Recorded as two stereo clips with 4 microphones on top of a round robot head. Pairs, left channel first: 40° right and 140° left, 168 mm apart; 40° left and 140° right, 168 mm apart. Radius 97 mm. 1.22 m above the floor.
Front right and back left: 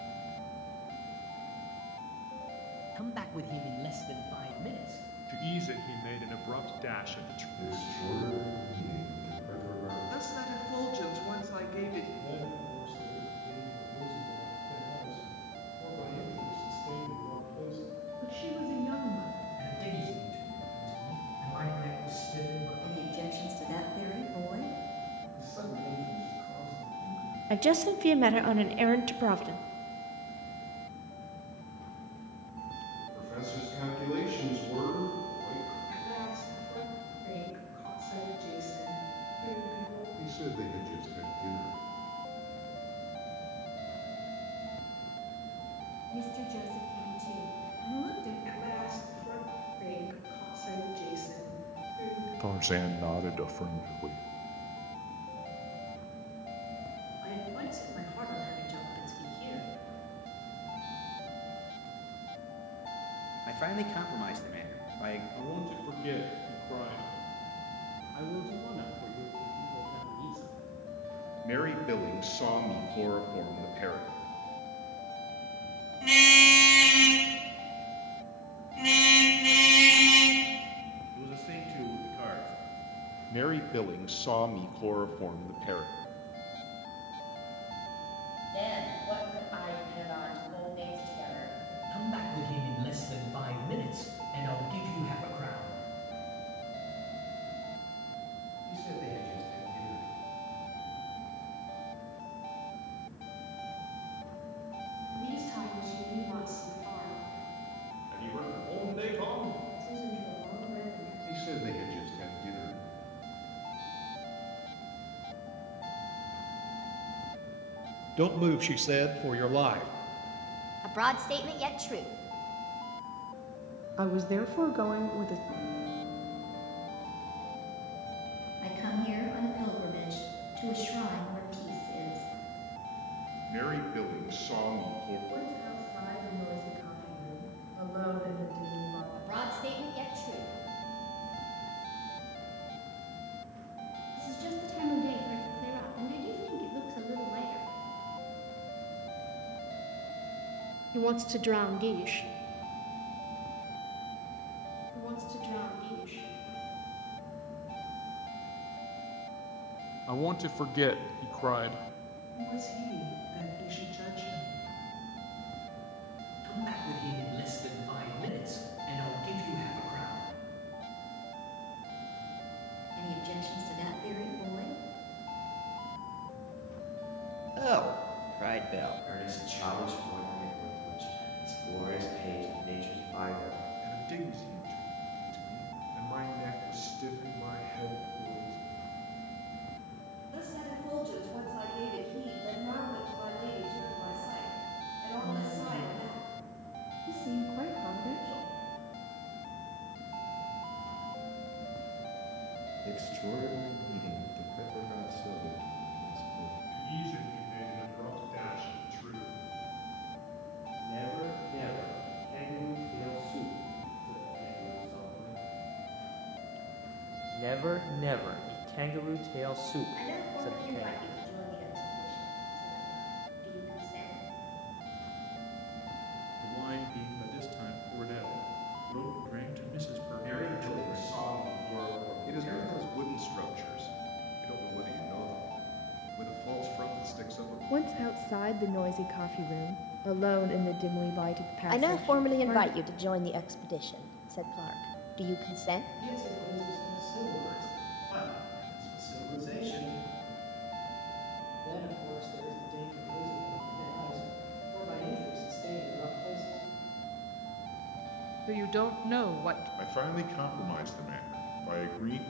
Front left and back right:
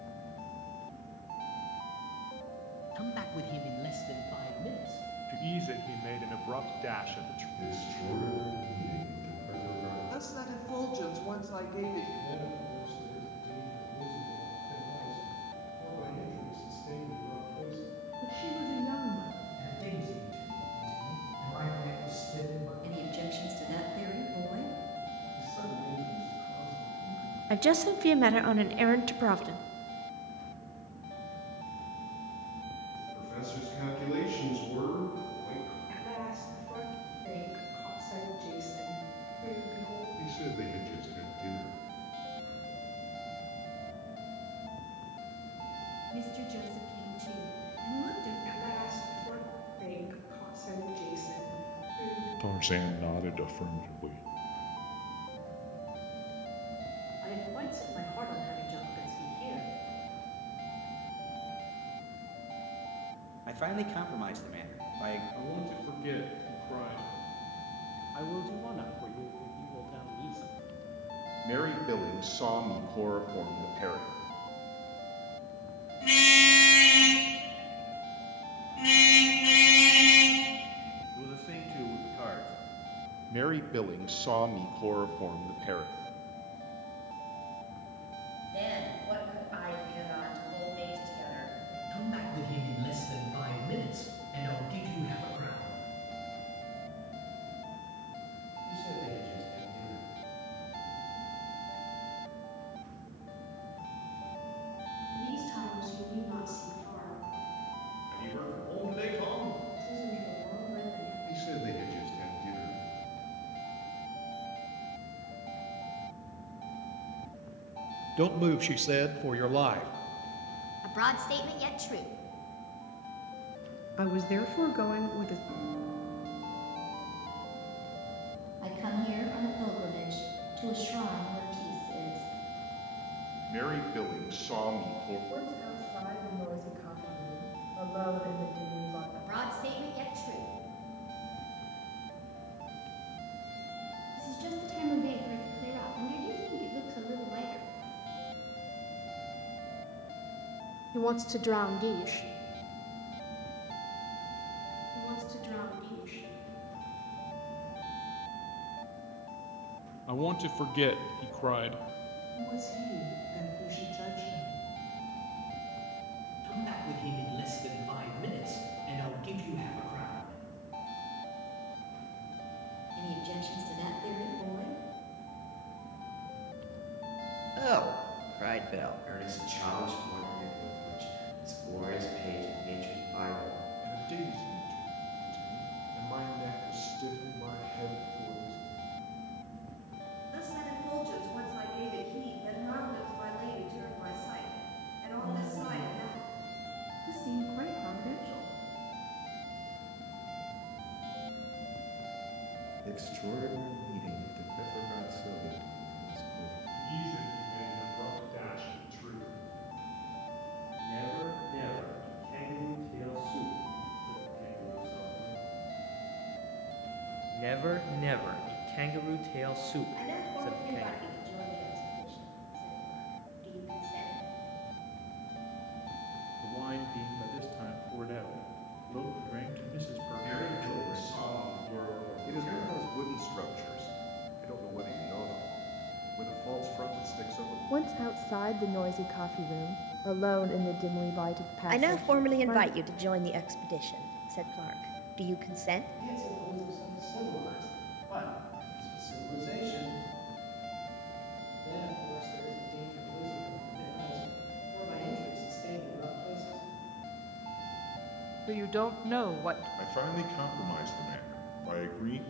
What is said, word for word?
Come back with him in less than five minutes. To ease it, he made an abrupt dash at the tree. It's shorter than eating. That's not effulgence once I gave it. But she was a young mother. And Daisy too, and my neck was stiff. Any objections to that theory, boy? The sudden influence is causing. I've just sent Fiametta on an errand to Providence. Professor's calculations were like... At last, the front bank caught sight of Jason, cleared the whole... He said they had just had dinner. Mister Joseph came too. I looked at... At last, the front bank caught sight of Jason, cleared the... Tarzan nodded affirmatively. I had quite set my heart on having Jockobinski here. I finally compromised the matter by... I want to forget, he cried. I will do one for you if you go down east. Mary Billings saw me chloroform the parrot. It was a thing to do with the cards. Mary Billings saw me chloroform the parrot. Then, what would I get on to hold names together? Come back with him in less than five minutes, and I'll give you half a crown. He said they had just had dinner. These times you need not see far. Have you run from home today, Tom? Susan drew a long breath and... He said they had just had dinner. Don't move, she said, for your life. A broad statement, yet true. I was therefore going with a... I come here on a pilgrimage to a shrine where peace is. Mary Billings saw me close. What's outside the noisy coffee room, alone in the dim light? A broad statement, yet true. This is just the time of day for it to clear up, and I do think it looks a little lighter. He wants to drown Guiche. He wants to drown Guiche. I want to forget, he cried. Who was he that he should judge him? Come back with him in less than five minutes, and I'll give you half a crown. Any objections to that theory, boy? Oh, cried Belle. Ernest challenged wonderment with which this glorious page of nature's Bible. And a dignity came to me, and my neck was stiff and my head whirled. Thus that effulgence once I gave it heed, then round it to my lady turned my sight, and on this side and that. You seem quite confidential. Extraordinary meeting with the Petrograd Soviet. Easy, he made an abrupt dash at the tree. Never, never kangaroo tail soup, said the kangaroo softly. Never, never kangaroo tail soup. I now formally invite you to join the expedition, said the monk. Do you consent? The wine being by this time poured out, wrote the ring to Missus Perkins. Mary Billings saw me chloroform. It is one of those wooden structures. I don't know whether you know them. With a false front that sticks over. Once outside the noisy coffee room, alone in the dimly lighted passage. I now formally invite you to join the expedition, said Clark. Do you consent? Yes, it was a solar person. But it's a civilization. Then, of course, there is the danger of losing them because, for my interest in staying in rough places. For you don't know what... I finally compromised the matter by agreeing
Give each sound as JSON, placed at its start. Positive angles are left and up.
{"t": 3.0, "sound": "a man speaking", "azimuth_deg": 35, "distance_m": 0.8}
{"t": 5.3, "sound": "a man speaking", "azimuth_deg": -60, "distance_m": 1.1}
{"t": 7.6, "sound": "a man speaking", "azimuth_deg": -95, "distance_m": 6.5}
{"t": 10.1, "sound": "a woman speaking", "azimuth_deg": -30, "distance_m": 2.0}
{"t": 12.2, "sound": "a man speaking", "azimuth_deg": 15, "distance_m": 4.5}
{"t": 18.2, "sound": "a woman speaking", "azimuth_deg": 155, "distance_m": 1.5}
{"t": 19.6, "sound": "a man speaking", "azimuth_deg": -30, "distance_m": 7.5}
{"t": 22.8, "sound": "a woman speaking", "azimuth_deg": -115, "distance_m": 2.5}
{"t": 25.3, "sound": "a man speaking", "azimuth_deg": 60, "distance_m": 7.0}
{"t": 27.5, "sound": "a woman speaking", "azimuth_deg": -170, "distance_m": 0.6}
{"t": 33.0, "sound": "a man speaking", "azimuth_deg": 70, "distance_m": 4.5}
{"t": 35.9, "sound": "a woman speaking", "azimuth_deg": -55, "distance_m": 5.0}
{"t": 40.2, "sound": "a man speaking", "azimuth_deg": 70, "distance_m": 3.0}
{"t": 46.1, "sound": "a woman speaking", "azimuth_deg": -115, "distance_m": 2.0}
{"t": 48.5, "sound": "a woman speaking", "azimuth_deg": -5, "distance_m": 4.5}
{"t": 52.4, "sound": "a man speaking", "azimuth_deg": 70, "distance_m": 0.8}
{"t": 57.2, "sound": "a woman speaking", "azimuth_deg": -40, "distance_m": 4.0}
{"t": 63.5, "sound": "a man speaking", "azimuth_deg": -85, "distance_m": 1.2}
{"t": 65.3, "sound": "a man speaking", "azimuth_deg": 5, "distance_m": 1.1}
{"t": 68.1, "sound": "a woman speaking", "azimuth_deg": 130, "distance_m": 1.3}
{"t": 71.4, "sound": "a man speaking", "azimuth_deg": -75, "distance_m": 1.4}
{"t": 76.0, "sound": "a car horn", "azimuth_deg": 50, "distance_m": 5.0}
{"t": 81.2, "sound": "a man speaking", "azimuth_deg": 115, "distance_m": 1.7}
{"t": 83.3, "sound": "a man speaking", "azimuth_deg": -90, "distance_m": 0.8}
{"t": 88.5, "sound": "a woman speaking", "azimuth_deg": -100, "distance_m": 7.0}
{"t": 91.9, "sound": "a man speaking", "azimuth_deg": 70, "distance_m": 7.0}
{"t": 98.7, "sound": "a man speaking", "azimuth_deg": -20, "distance_m": 6.5}
{"t": 105.1, "sound": "a woman speaking", "azimuth_deg": 65, "distance_m": 7.5}
{"t": 108.1, "sound": "a man speaking", "azimuth_deg": 80, "distance_m": 4.5}
{"t": 109.8, "sound": "a woman speaking", "azimuth_deg": -90, "distance_m": 5.5}
{"t": 111.2, "sound": "a man speaking", "azimuth_deg": 40, "distance_m": 3.0}
{"t": 118.2, "sound": "a man speaking", "azimuth_deg": 180, "distance_m": 0.9}
{"t": 120.8, "sound": "a woman speaking", "azimuth_deg": 55, "distance_m": 1.1}
{"t": 124.0, "sound": "a woman speaking", "azimuth_deg": 75, "distance_m": 0.8}
{"t": 125.5, "sound": "a piano", "azimuth_deg": -55, "distance_m": 2.5}
{"t": 128.6, "sound": "a woman speaking", "azimuth_deg": -75, "distance_m": 2.0}
{"t": 133.5, "sound": "a man speaking", "azimuth_deg": 135, "distance_m": 2.0}
{"t": 135.3, "sound": "a woman speaking", "azimuth_deg": 135, "distance_m": 7.0}
{"t": 139.2, "sound": "a woman speaking", "azimuth_deg": -165, "distance_m": 1.8}
{"t": 144.2, "sound": "a woman speaking", "azimuth_deg": 175, "distance_m": 1.7}
{"t": 150.9, "sound": "a woman speaking", "azimuth_deg": 110, "distance_m": 0.8}
{"t": 154.9, "sound": "a woman speaking", "azimuth_deg": 15, "distance_m": 3.0}
{"t": 160.1, "sound": "a man speaking", "azimuth_deg": 15, "distance_m": 0.6}
{"t": 162.3, "sound": "a woman speaking", "azimuth_deg": -35, "distance_m": 3.5}
{"t": 166.4, "sound": "a man speaking", "azimuth_deg": 170, "distance_m": 4.0}
{"t": 173.0, "sound": "a woman speaking", "azimuth_deg": -80, "distance_m": 4.0}
{"t": 177.6, "sound": "a woman speaking", "azimuth_deg": -175, "distance_m": 1.1}
{"t": 179.1, "sound": "a man speaking", "azimuth_deg": -95, "distance_m": 4.5}
{"t": 183.8, "sound": "a man speaking", "azimuth_deg": 165, "distance_m": 2.0}
{"t": 190.3, "sound": "a woman speaking", "azimuth_deg": -160, "distance_m": 3.0}
{"t": 195.2, "sound": "a woman speaking", "azimuth_deg": 170, "distance_m": 4.5}
{"t": 197.1, "sound": "a woman speaking", "azimuth_deg": -150, "distance_m": 1.8}
{"t": 202.8, "sound": "a man speaking", "azimuth_deg": -175, "distance_m": 2.0}
{"t": 206.7, "sound": "a man speaking", "azimuth_deg": -25, "distance_m": 6.5}
{"t": 210.8, "sound": "a man speaking", "azimuth_deg": -100, "distance_m": 2.5}
{"t": 217.3, "sound": "a man speaking", "azimuth_deg": -155, "distance_m": 1.1}
{"t": 219.9, "sound": "a woman speaking", "azimuth_deg": -85, "distance_m": 3.5}
{"t": 226.4, "sound": "a man speaking", "azimuth_deg": 140, "distance_m": 1.9}
{"t": 230.2, "sound": "a man speaking", "azimuth_deg": 65, "distance_m": 7.5}
{"t": 232.3, "sound": "a man speaking", "azimuth_deg": -35, "distance_m": 1.7}
{"t": 237.7, "sound": "a woman speaking", "azimuth_deg": -25, "distance_m": 0.5}
{"t": 241.7, "sound": "a woman speaking", "azimuth_deg": -105, "distance_m": 0.6}
{"t": 246.0, "sound": "a man speaking", "azimuth_deg": -35, "distance_m": 8.0}
{"t": 251.6, "sound": "a man speaking", "azimuth_deg": 75, "distance_m": 5.0}
{"t": 258.5, "sound": "a woman speaking", "azimuth_deg": 140, "distance_m": 0.6}
{"t": 259.8, "sound": "a man speaking", "azimuth_deg": 0, "distance_m": 1.3}